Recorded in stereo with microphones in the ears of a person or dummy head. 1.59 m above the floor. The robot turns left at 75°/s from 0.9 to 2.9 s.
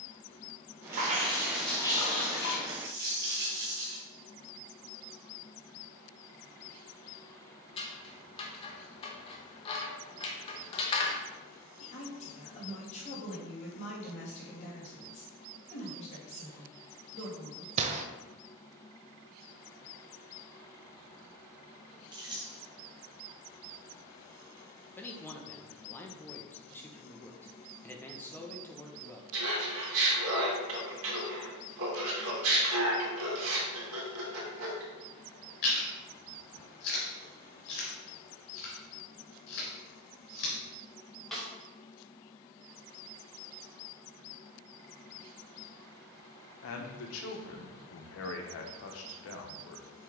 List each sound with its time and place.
0.9 s dripping: 125° right, 1.3 m; by 2.6 s 110° left, 1.3 m
2.7 s a dropped coin: 55° right (ahead or behind), 2.5 m; by 4.0 s 45° right (ahead or behind), 2.5 m
7.8 s scissors: 30° left (ahead or behind), 0.9 m
11.8 s a woman speaking: 35° left (ahead or behind), 2.5 m
17.8 s a gunshot: 35° right (ahead or behind), 0.5 m
22.1 s keys jangling: 20° right (ahead or behind), 1.1 m
25.0 s a man speaking: 10° left (ahead or behind), 0.9 m
29.3 s laughter: 80° right, 3 m
35.6 s chewing: 55° left (ahead or behind), 3 m
41.3 s a snare drum: centre (ahead or behind), 1.6 m
46.6 s a man speaking: 75° left (ahead or behind), 1.1 m